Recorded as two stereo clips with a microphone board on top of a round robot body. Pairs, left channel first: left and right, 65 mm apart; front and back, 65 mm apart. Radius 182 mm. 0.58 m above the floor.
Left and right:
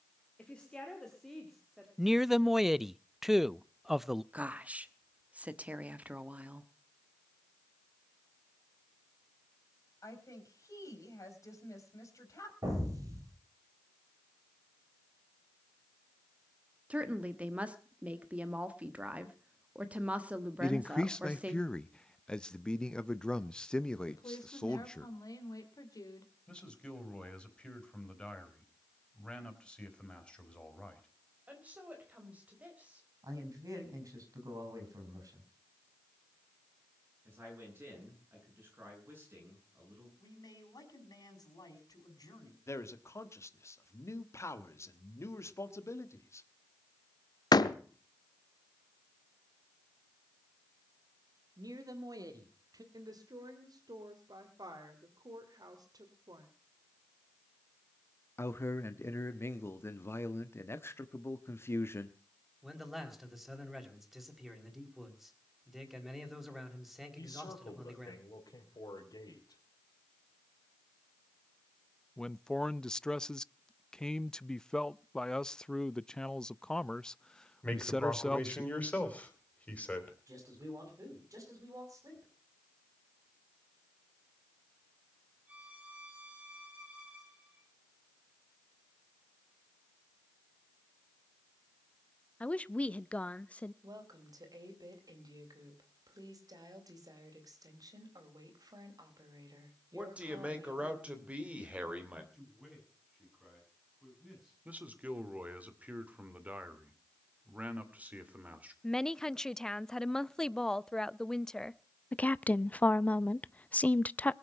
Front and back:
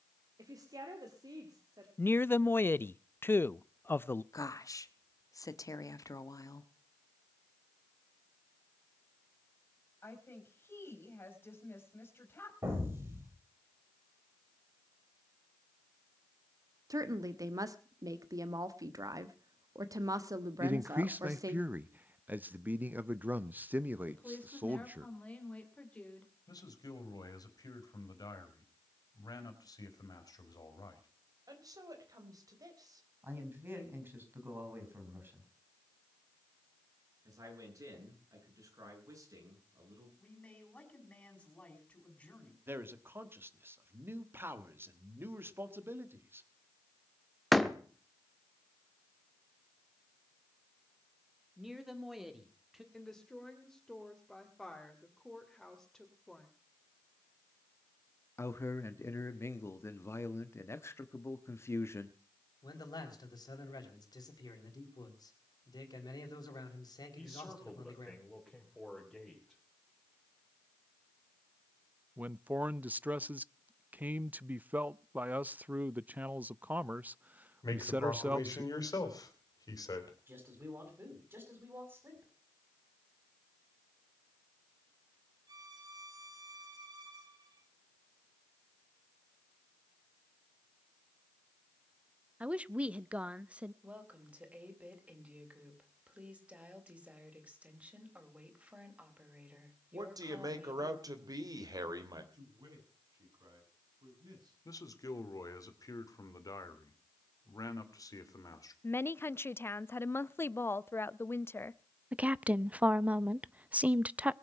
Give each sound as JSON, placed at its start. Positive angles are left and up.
{"t": 0.4, "sound": "a woman speaking", "azimuth_deg": 160, "distance_m": 2.5}
{"t": 2.0, "sound": "a man speaking", "azimuth_deg": -5, "distance_m": 0.6}
{"t": 4.3, "sound": "a woman speaking", "azimuth_deg": -25, "distance_m": 1.3}
{"t": 10.0, "sound": "a woman speaking", "azimuth_deg": 55, "distance_m": 4.5}
{"t": 12.6, "sound": "an explosion", "azimuth_deg": -125, "distance_m": 6.0}
{"t": 16.9, "sound": "a woman speaking", "azimuth_deg": -155, "distance_m": 1.1}
{"t": 20.6, "sound": "a man speaking", "azimuth_deg": 155, "distance_m": 0.8}
{"t": 24.1, "sound": "a woman speaking", "azimuth_deg": 70, "distance_m": 3.5}
{"t": 26.5, "sound": "a man speaking", "azimuth_deg": 15, "distance_m": 4.0}
{"t": 31.5, "sound": "a woman speaking", "azimuth_deg": -155, "distance_m": 5.0}
{"t": 33.2, "sound": "a man speaking", "azimuth_deg": -125, "distance_m": 5.5}
{"t": 37.2, "sound": "a man speaking", "azimuth_deg": -150, "distance_m": 9.0}
{"t": 40.2, "sound": "a man speaking", "azimuth_deg": 70, "distance_m": 5.5}
{"t": 42.7, "sound": "a man speaking", "azimuth_deg": 130, "distance_m": 1.6}
{"t": 47.5, "sound": "a door slam", "azimuth_deg": 90, "distance_m": 1.1}
{"t": 51.6, "sound": "a man speaking", "azimuth_deg": -95, "distance_m": 2.0}
{"t": 52.9, "sound": "a woman speaking", "azimuth_deg": -85, "distance_m": 2.0}
{"t": 58.4, "sound": "a man speaking", "azimuth_deg": 45, "distance_m": 1.3}
{"t": 62.6, "sound": "a man speaking", "azimuth_deg": -5, "distance_m": 4.0}
{"t": 67.2, "sound": "a man speaking", "azimuth_deg": 85, "distance_m": 4.0}
{"t": 72.2, "sound": "a man speaking", "azimuth_deg": 155, "distance_m": 0.6}
{"t": 77.6, "sound": "a man speaking", "azimuth_deg": 25, "distance_m": 3.5}
{"t": 80.3, "sound": "a man speaking", "azimuth_deg": -130, "distance_m": 6.0}
{"t": 85.5, "sound": "a violin", "azimuth_deg": -160, "distance_m": 3.5}
{"t": 92.4, "sound": "a woman speaking", "azimuth_deg": 135, "distance_m": 0.7}
{"t": 93.8, "sound": "a woman speaking", "azimuth_deg": -110, "distance_m": 3.5}
{"t": 99.9, "sound": "a man speaking", "azimuth_deg": -160, "distance_m": 2.5}
{"t": 102.3, "sound": "a man speaking", "azimuth_deg": -175, "distance_m": 8.0}
{"t": 104.7, "sound": "a man speaking", "azimuth_deg": -25, "distance_m": 2.5}
{"t": 108.8, "sound": "a woman speaking", "azimuth_deg": 15, "distance_m": 0.6}
{"t": 112.1, "sound": "a woman speaking", "azimuth_deg": 135, "distance_m": 0.6}